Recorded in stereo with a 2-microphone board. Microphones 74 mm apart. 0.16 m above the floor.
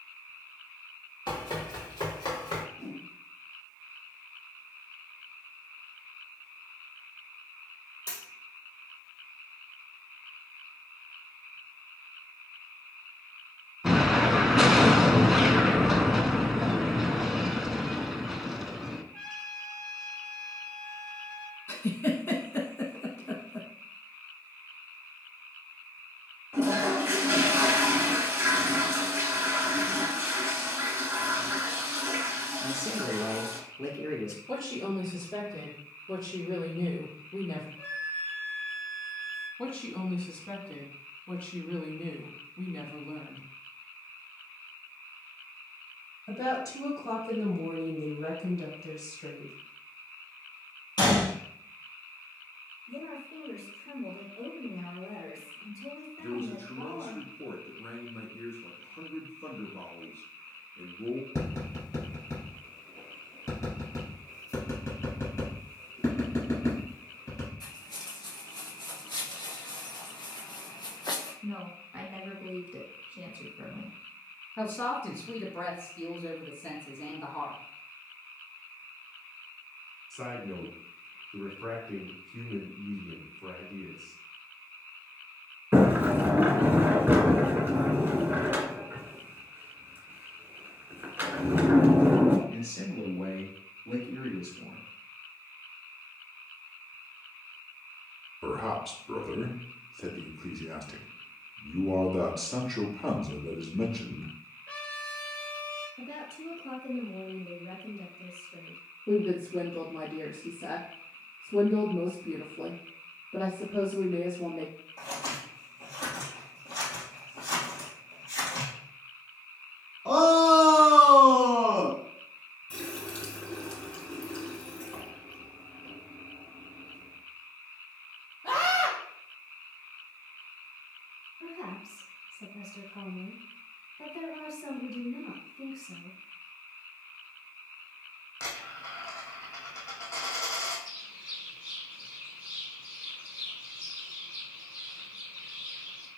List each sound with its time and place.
1.3 s running footsteps: 80° left, 2.5 m; by 2.6 s 85° left, 2.5 m
2.8 s a whoosh: 55° left (ahead or behind), 3 m
8.1 s a dropped coin: 65° left (ahead or behind), 1.9 m
13.8 s an explosion: 5° right (ahead or behind), 0.5 m
19.1 s a trumpet: 5° left (ahead or behind), 0.8 m
21.7 s a giggle: 35° left (ahead or behind), 0.8 m
26.5 s a toilet flushing: 30° right (ahead or behind), 1.1 m
32.6 s a man speaking: 45° left (ahead or behind), 1.5 m
34.5 s a woman speaking: 65° left (ahead or behind), 2.5 m
37.8 s a flute: 30° left (ahead or behind), 1.5 m
39.6 s a woman speaking: 20° left (ahead or behind), 1.3 m
46.3 s a woman speaking: 55° left (ahead or behind), 2 m
51.0 s a gunshot: 75° left (ahead or behind), 1.8 m
52.9 s a woman speaking: 50° left (ahead or behind), 2.5 m
56.2 s a man speaking: 35° left (ahead or behind), 1.8 m
61.4 s tapping: 45° left (ahead or behind), 2 m
67.6 s footsteps: 80° left, 2.5 m; by 71.3 s 55° left (ahead or behind), 1.0 m
71.4 s a woman speaking: 25° right (ahead or behind), 1.2 m
74.6 s a woman speaking: 35° left (ahead or behind), 1.8 m
80.1 s a man speaking: 5° left (ahead or behind), 1.5 m
85.7 s a sliding door: 25° right (ahead or behind), 1.6 m
92.5 s a man speaking: 55° left (ahead or behind), 2.5 m
98.4 s a man speaking: 5° left (ahead or behind), 1.1 m
104.7 s a trumpet: 20° left (ahead or behind), 1.3 m
106.0 s a woman speaking: 55° left (ahead or behind), 2.5 m
109.1 s a woman speaking: 50° left (ahead or behind), 2.5 m
115.0 s scissors: 65° left (ahead or behind), 2.5 m
120.0 s a shout: 10° right (ahead or behind), 1.4 m
122.7 s a running tap: 15° left (ahead or behind), 1.1 m
128.4 s a scream: 45° left (ahead or behind), 2 m
131.4 s a woman speaking: 55° left (ahead or behind), 2.5 m
138.4 s a dropped coin: 40° left (ahead or behind), 2 m
140.9 s a bird: 20° right (ahead or behind), 1.2 m